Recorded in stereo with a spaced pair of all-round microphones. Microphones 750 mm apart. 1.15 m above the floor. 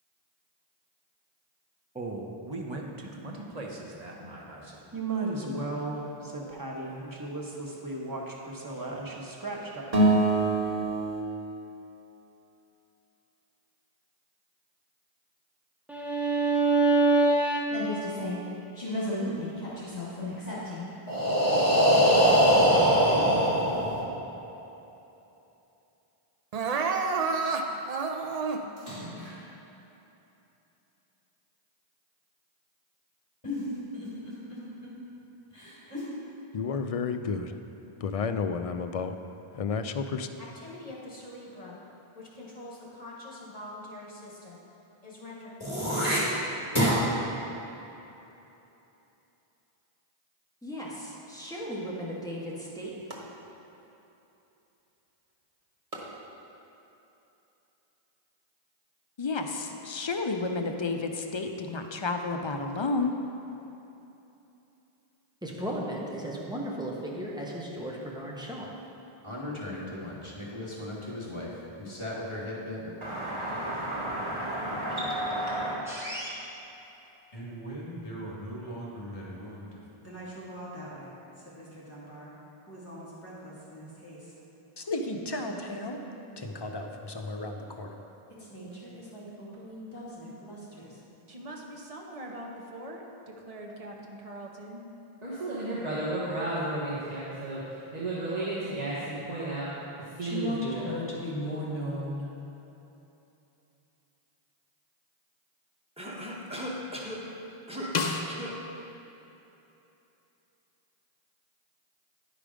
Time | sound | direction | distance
1.9 | a man speaking | 10° right (ahead or behind) | 0.7 m
4.9 | a woman speaking | 25° right (ahead or behind) | 1.1 m
9.9 | a guitar | 55° right (ahead or behind) | 1.3 m
15.9 | a violin | centre (ahead or behind) | 0.7 m
17.7 | a woman speaking | 65° left (ahead or behind) | 1.8 m
21.1 | breathing | 60° right (ahead or behind) | 2.5 m
26.5 | crying | 60° right (ahead or behind) | 0.6 m
28.8 | a splash | 55° right (ahead or behind) | 3 m
33.4 | a giggle | 45° left (ahead or behind) | 3 m
36.5 | a man speaking | 55° left (ahead or behind) | 0.5 m
40.4 | a woman speaking | 60° left (ahead or behind) | 1.7 m
45.6 | throat clearing | 40° left (ahead or behind) | 1.9 m
50.6 | a woman speaking | 5° left (ahead or behind) | 1.4 m
53.1 | chopping | 50° right (ahead or behind) | 1.1 m
59.2 | a woman speaking | 40° left (ahead or behind) | 0.6 m
65.4 | a man speaking | 5° right (ahead or behind) | 1.0 m
69.2 | a man speaking | 40° left (ahead or behind) | 1.6 m
73.0 | a doorbell | 40° right (ahead or behind) | 1.6 m
75.8 | a squeak | 5° right (ahead or behind) | 1.9 m
77.3 | a man speaking | 50° left (ahead or behind) | 2 m
80.0 | a woman speaking | 20° left (ahead or behind) | 2 m
84.8 | a man speaking | 35° left (ahead or behind) | 0.6 m
88.3 | a woman speaking | 30° left (ahead or behind) | 2.5 m
91.3 | a woman speaking | 50° right (ahead or behind) | 1.0 m
95.2 | a man speaking | 60° right (ahead or behind) | 1.4 m
100.2 | a woman speaking | 15° left (ahead or behind) | 1.8 m
106.0 | a cough | 10° right (ahead or behind) | 1.1 m
108.0 | a snare drum | 65° left (ahead or behind) | 0.7 m